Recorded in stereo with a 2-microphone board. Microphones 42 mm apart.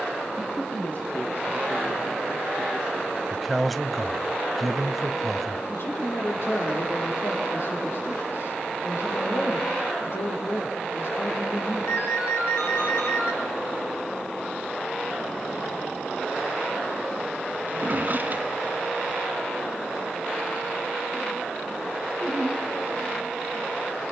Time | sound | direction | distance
0.4 | a man speaking | 35° left (ahead or behind) | 2.5 m
3.3 | a man speaking | centre (ahead or behind) | 1.2 m
5.7 | a woman speaking | 65° left (ahead or behind) | 8 m
11.9 | a ringtone | 75° left (ahead or behind) | 2.5 m
17.7 | a drawer | 40° right (ahead or behind) | 1.1 m
22.2 | laughter | 10° right (ahead or behind) | 1.9 m